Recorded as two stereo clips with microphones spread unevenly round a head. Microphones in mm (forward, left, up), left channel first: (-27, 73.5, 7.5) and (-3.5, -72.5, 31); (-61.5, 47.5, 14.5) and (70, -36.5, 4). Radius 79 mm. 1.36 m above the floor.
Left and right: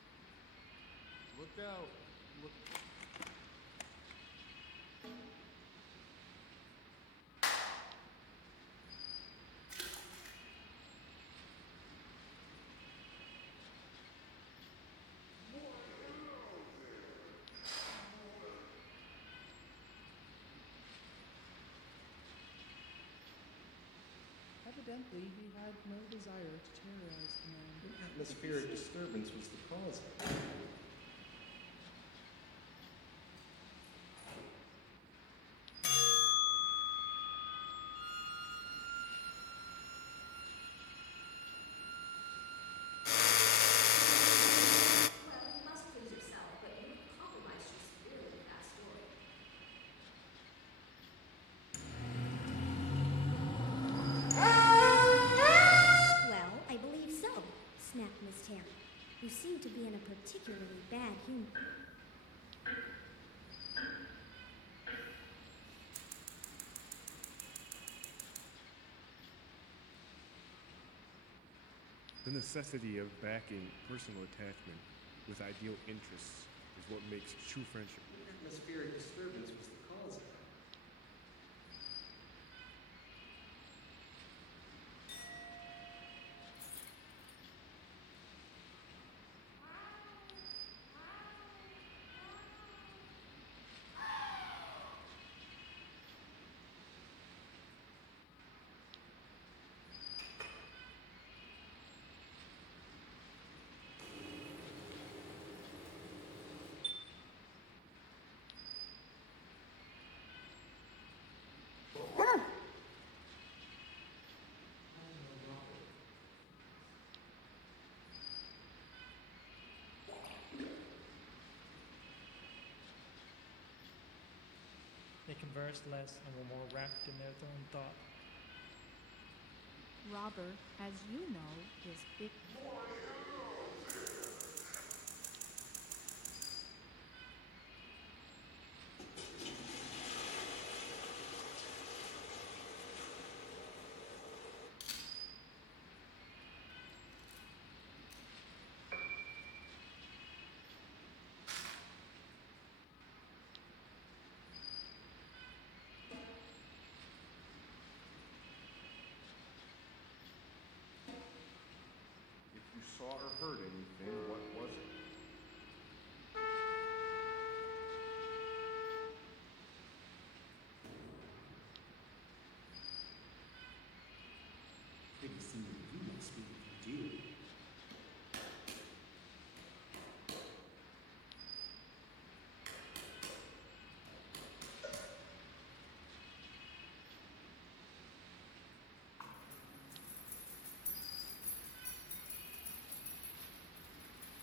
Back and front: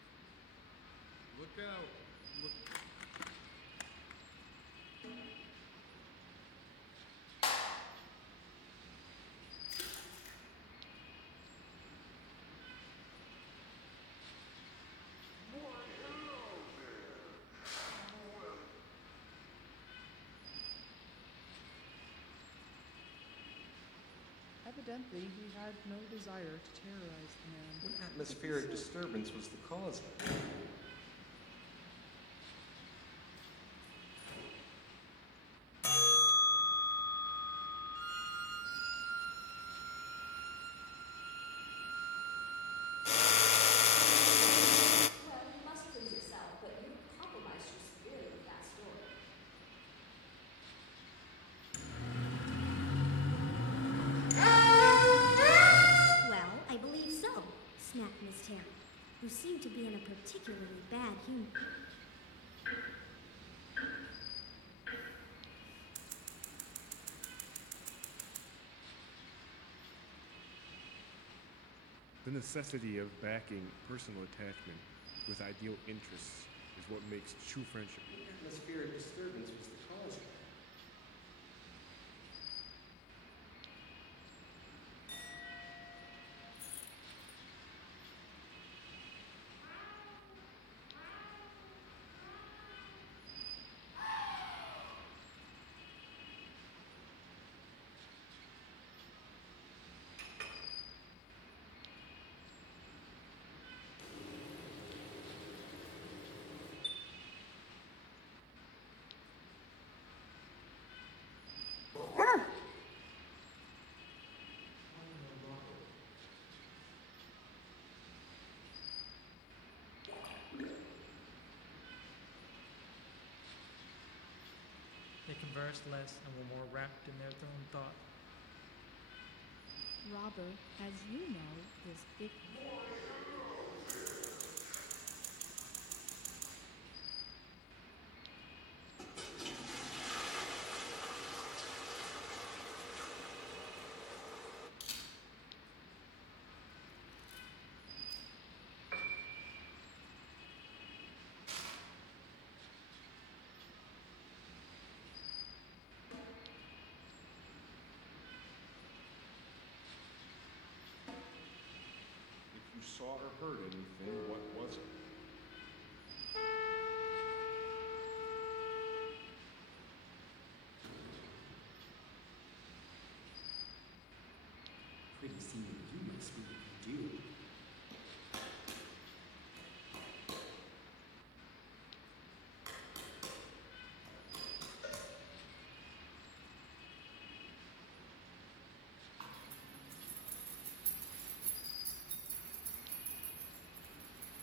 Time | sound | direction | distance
1.3 | a man speaking | 165° left | 1.4 m
2.7 | crumpling | 145° left | 1.2 m
5.0 | a snare drum | 175° right | 4.5 m
7.4 | a clap | 90° left | 2 m
9.7 | a splash | 165° right | 4.5 m
15.4 | laughter | 50° left | 2.5 m
17.6 | crushing | 160° left | 8.5 m
24.6 | a woman speaking | 50° left | 1.1 m
27.8 | a man speaking | 60° left | 2.5 m
30.2 | a door slam | 165° left | 6 m
35.8 | a bell | 75° left | 1.1 m
38.0 | a violin | 30° right | 1.7 m
43.0 | a drill | 95° left | 0.7 m
45.2 | a woman speaking | 85° left | 5.5 m
51.7 | a siren | 125° left | 2 m
56.2 | a woman speaking | 135° left | 1.3 m
60.5 | ticking | 165° left | 6.5 m
66.0 | scissors | 55° right | 1.8 m
72.2 | a man speaking | 50° right | 0.5 m
78.1 | a man speaking | 110° left | 3.5 m
85.1 | a clink | 70° left | 6.5 m
86.5 | keys jangling | 170° left | 0.8 m
89.5 | a cat meowing | 170° left | 4 m
94.0 | a scream | 110° left | 3.5 m
100.2 | a clink | 10° right | 3 m
104.0 | frying | 155° right | 5 m
106.8 | a chime | 130° right | 1.4 m
112.0 | a dog barking | 115° left | 0.7 m
114.9 | a man speaking | 100° left | 5 m
120.1 | a splash | 135° left | 3 m
125.3 | a man speaking | 140° left | 1.0 m
130.0 | a woman speaking | 175° left | 0.5 m
132.4 | laughter | 165° right | 8.5 m
133.9 | scissors | 45° right | 5.5 m
139.0 | a toilet flushing | 55° left | 1.2 m
144.8 | a camera shutter | 90° left | 3.5 m
148.9 | a piano | 55° right | 1.9 m
151.5 | crushing | 90° right | 2.5 m
156.1 | a snare drum | 160° left | 7 m
161.1 | a snare drum | 50° left | 4 m
162.5 | a man speaking | 20° left | 1.8 m
164.0 | a piano | 175° right | 0.8 m
166.3 | a trumpet | 100° left | 0.9 m
170.8 | an explosion | 35° right | 3 m
175.0 | a woman speaking | 50° right | 3 m
177.9 | hammering | 105° right | 4.5 m
184.8 | a cowbell | 170° left | 6 m
189.2 | a zipper | 20° left | 3.5 m